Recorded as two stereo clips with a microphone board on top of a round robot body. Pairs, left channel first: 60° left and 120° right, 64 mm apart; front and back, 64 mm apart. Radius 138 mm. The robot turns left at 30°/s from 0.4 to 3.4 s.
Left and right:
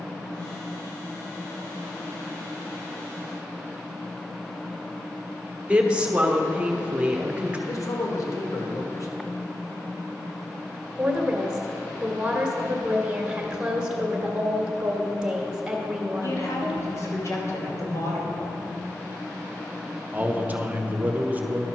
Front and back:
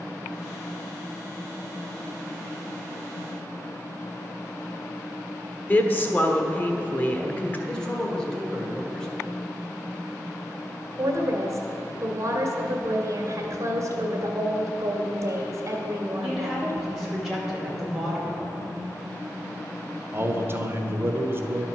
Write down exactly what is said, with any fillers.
Bibbs swallowed painfully and controlled someone was over. For the rest, the waters of oblivion had closed over the old golden days at Greenwater. He had had a piece projected at the bottom. All the time, the weather was rolling.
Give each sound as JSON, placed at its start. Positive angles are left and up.
{"t": 5.7, "sound": "a woman speaking", "azimuth_deg": -50, "distance_m": 1.3}
{"t": 7.7, "sound": "a man speaking", "azimuth_deg": 80, "distance_m": 1.6}
{"t": 11.0, "sound": "a woman speaking", "azimuth_deg": 165, "distance_m": 1.9}
{"t": 16.2, "sound": "a woman speaking", "azimuth_deg": 90, "distance_m": 3.0}
{"t": 20.1, "sound": "a man speaking", "azimuth_deg": -165, "distance_m": 1.2}